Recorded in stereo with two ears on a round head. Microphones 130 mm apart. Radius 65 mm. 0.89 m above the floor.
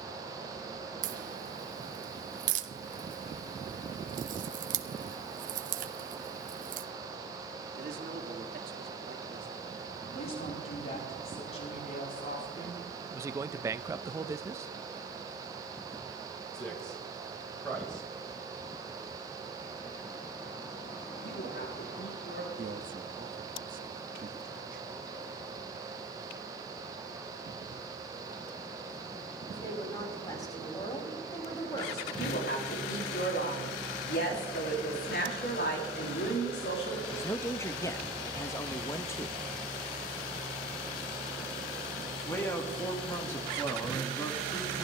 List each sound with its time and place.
1.0 s a crack: 60° right (ahead or behind), 1.2 m
7.8 s a man speaking: 70° right (ahead or behind), 2.5 m
10.2 s a woman speaking: 45° left (ahead or behind), 7 m
13.1 s a man speaking: 20° right (ahead or behind), 0.5 m
16.5 s a man speaking: 5° left (ahead or behind), 4.5 m
21.2 s a woman speaking: 75° left (ahead or behind), 9 m
22.6 s a man speaking: 60° right (ahead or behind), 1.5 m
29.5 s a woman speaking: 25° left (ahead or behind), 6 m
32.1 s a woman speaking: 85° left, 7 m
37.1 s a man speaking: 20° left (ahead or behind), 0.8 m
42.2 s a man speaking: 15° left (ahead or behind), 1.8 m